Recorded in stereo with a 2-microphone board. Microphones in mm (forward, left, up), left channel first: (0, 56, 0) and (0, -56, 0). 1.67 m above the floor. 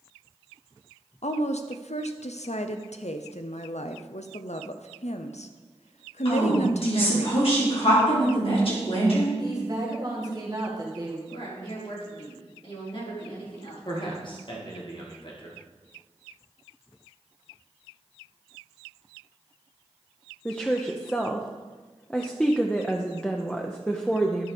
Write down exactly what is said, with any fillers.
Almost the first decided taste in my life was the love of hymns. Oh, do you suppose she caught them with the magic lantern? These vagabonds gave out that they were a mere word for me, and you will never be anything else. Perhaps, admitted the young inventor. The church itself, I speak of it as it then was, before the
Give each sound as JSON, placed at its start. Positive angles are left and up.
{"t": 1.2, "sound": "a woman speaking", "side_deg": 80, "distance_m": 0.5}
{"t": 6.2, "sound": "a woman speaking", "side_deg": 55, "distance_m": 4.0}
{"t": 9.4, "sound": "a woman speaking", "side_deg": -40, "distance_m": 1.9}
{"t": 11.3, "sound": "a woman speaking", "side_deg": 55, "distance_m": 4.0}
{"t": 13.8, "sound": "a man speaking", "side_deg": 45, "distance_m": 2.5}
{"t": 20.4, "sound": "a woman speaking", "side_deg": 10, "distance_m": 0.6}